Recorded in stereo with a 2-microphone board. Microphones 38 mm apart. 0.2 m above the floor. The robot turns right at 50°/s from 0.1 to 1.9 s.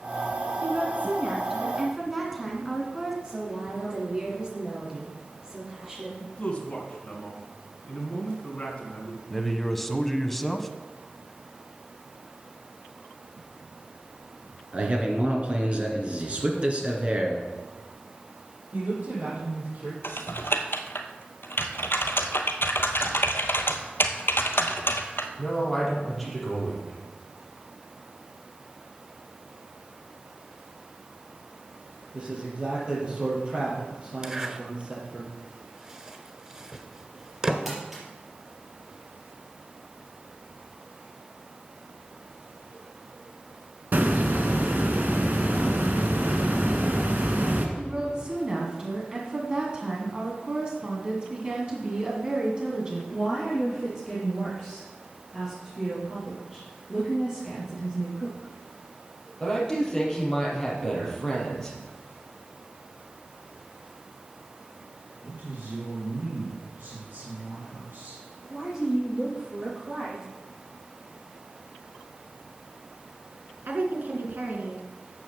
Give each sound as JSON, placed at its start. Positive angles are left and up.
{"t": 0.6, "sound": "a woman speaking", "azimuth_deg": -65, "distance_m": 1.7}
{"t": 3.2, "sound": "a woman speaking", "side_deg": -20, "distance_m": 4.0}
{"t": 6.2, "sound": "a man speaking", "side_deg": 35, "distance_m": 1.9}
{"t": 9.3, "sound": "a man speaking", "side_deg": 10, "distance_m": 1.0}
{"t": 14.7, "sound": "a man speaking", "side_deg": -35, "distance_m": 2.5}
{"t": 18.7, "sound": "a woman speaking", "side_deg": -45, "distance_m": 6.0}
{"t": 20.0, "sound": "typing on a keyboard", "side_deg": 80, "distance_m": 1.1}
{"t": 25.4, "sound": "a man speaking", "side_deg": 0, "distance_m": 6.0}
{"t": 32.1, "sound": "a man speaking", "side_deg": -25, "distance_m": 4.5}
{"t": 34.2, "sound": "a zipper", "side_deg": -20, "distance_m": 1.3}
{"t": 37.6, "sound": "crumpling", "side_deg": 0, "distance_m": 5.0}
{"t": 43.9, "sound": "a hiss", "side_deg": -60, "distance_m": 1.6}
{"t": 47.8, "sound": "a woman speaking", "side_deg": -25, "distance_m": 1.9}
{"t": 53.1, "sound": "a woman speaking", "side_deg": -5, "distance_m": 3.5}
{"t": 59.4, "sound": "a woman speaking", "side_deg": 15, "distance_m": 4.0}
{"t": 65.2, "sound": "a woman speaking", "side_deg": -60, "distance_m": 2.5}
{"t": 68.5, "sound": "a woman speaking", "side_deg": -20, "distance_m": 6.0}
{"t": 73.7, "sound": "a woman speaking", "side_deg": -55, "distance_m": 2.0}